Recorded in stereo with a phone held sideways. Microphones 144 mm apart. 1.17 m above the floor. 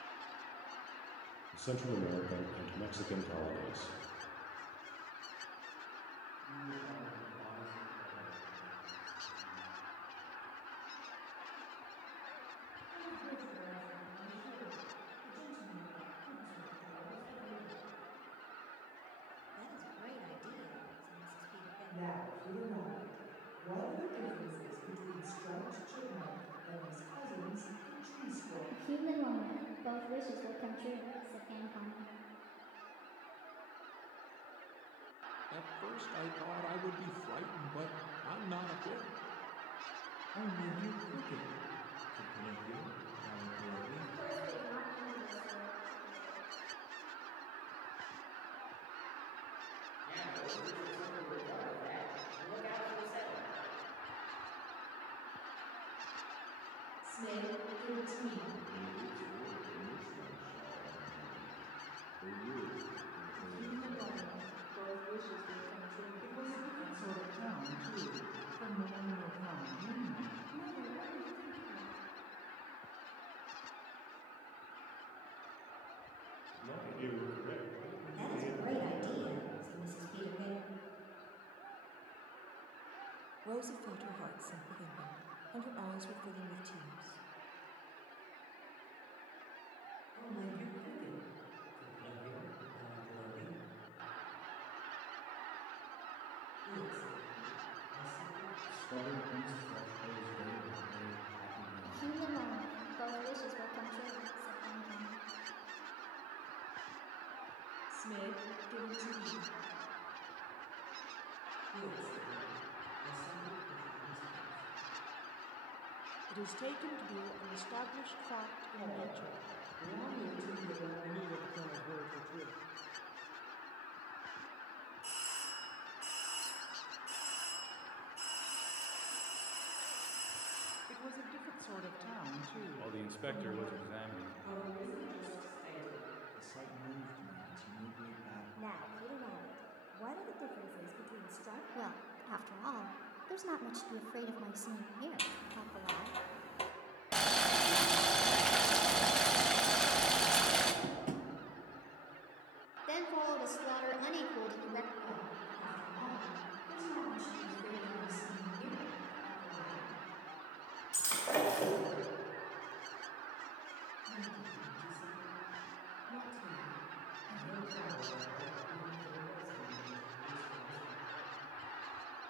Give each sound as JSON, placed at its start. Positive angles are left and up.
{"t": 1.5, "sound": "a man speaking", "side_deg": 45, "distance_m": 0.6}
{"t": 6.5, "sound": "a man speaking", "side_deg": -60, "distance_m": 3.0}
{"t": 12.9, "sound": "a woman speaking", "side_deg": 50, "distance_m": 2.5}
{"t": 19.6, "sound": "a woman speaking", "side_deg": -75, "distance_m": 1.5}
{"t": 21.9, "sound": "a woman speaking", "side_deg": -50, "distance_m": 3.5}
{"t": 28.7, "sound": "a woman speaking", "side_deg": -55, "distance_m": 0.8}
{"t": 35.5, "sound": "a man speaking", "side_deg": -40, "distance_m": 0.5}
{"t": 40.3, "sound": "a man speaking", "side_deg": 75, "distance_m": 1.0}
{"t": 44.0, "sound": "a woman speaking", "side_deg": 25, "distance_m": 3.5}
{"t": 50.0, "sound": "a man speaking", "side_deg": 85, "distance_m": 3.0}
{"t": 57.0, "sound": "a woman speaking", "side_deg": -40, "distance_m": 4.0}
{"t": 58.7, "sound": "a man speaking", "side_deg": 30, "distance_m": 1.1}
{"t": 63.4, "sound": "a woman speaking", "side_deg": -30, "distance_m": 2.5}
{"t": 66.2, "sound": "a woman speaking", "side_deg": -10, "distance_m": 1.0}
{"t": 70.5, "sound": "a woman speaking", "side_deg": -25, "distance_m": 1.6}
{"t": 76.5, "sound": "a man speaking", "side_deg": 75, "distance_m": 1.2}
{"t": 78.2, "sound": "a woman speaking", "side_deg": -40, "distance_m": 2.5}
{"t": 83.5, "sound": "a woman speaking", "side_deg": -40, "distance_m": 0.8}
{"t": 90.2, "sound": "a man speaking", "side_deg": 70, "distance_m": 3.0}
{"t": 96.6, "sound": "a woman speaking", "side_deg": -55, "distance_m": 4.0}
{"t": 98.7, "sound": "a man speaking", "side_deg": 30, "distance_m": 1.4}
{"t": 101.8, "sound": "a woman speaking", "side_deg": 25, "distance_m": 1.0}
{"t": 107.9, "sound": "a woman speaking", "side_deg": -45, "distance_m": 1.5}
{"t": 111.7, "sound": "a woman speaking", "side_deg": -70, "distance_m": 2.0}
{"t": 116.3, "sound": "a woman speaking", "side_deg": 40, "distance_m": 0.6}
{"t": 118.8, "sound": "a woman speaking", "side_deg": -35, "distance_m": 2.0}
{"t": 121.0, "sound": "a man speaking", "side_deg": -5, "distance_m": 0.5}
{"t": 125.0, "sound": "a doorbell", "side_deg": 45, "distance_m": 1.7}
{"t": 130.9, "sound": "a woman speaking", "side_deg": 10, "distance_m": 0.7}
{"t": 132.8, "sound": "a man speaking", "side_deg": -10, "distance_m": 0.6}
{"t": 134.4, "sound": "a woman speaking", "side_deg": -80, "distance_m": 4.5}
{"t": 136.4, "sound": "a man speaking", "side_deg": 5, "distance_m": 0.8}
{"t": 138.6, "sound": "a woman speaking", "side_deg": -20, "distance_m": 0.8}
{"t": 141.8, "sound": "a woman speaking", "side_deg": -25, "distance_m": 0.6}
{"t": 145.2, "sound": "scissors", "side_deg": 45, "distance_m": 0.6}
{"t": 147.1, "sound": "boiling", "side_deg": 5, "distance_m": 1.0}
{"t": 150.8, "sound": "tapping", "side_deg": -65, "distance_m": 0.7}
{"t": 152.9, "sound": "a woman speaking", "side_deg": 60, "distance_m": 0.9}
{"t": 155.0, "sound": "a woman speaking", "side_deg": 55, "distance_m": 4.5}
{"t": 160.9, "sound": "breaking glass", "side_deg": 20, "distance_m": 2.5}
{"t": 164.1, "sound": "a woman speaking", "side_deg": -65, "distance_m": 2.0}
{"t": 167.3, "sound": "a man speaking", "side_deg": 55, "distance_m": 3.5}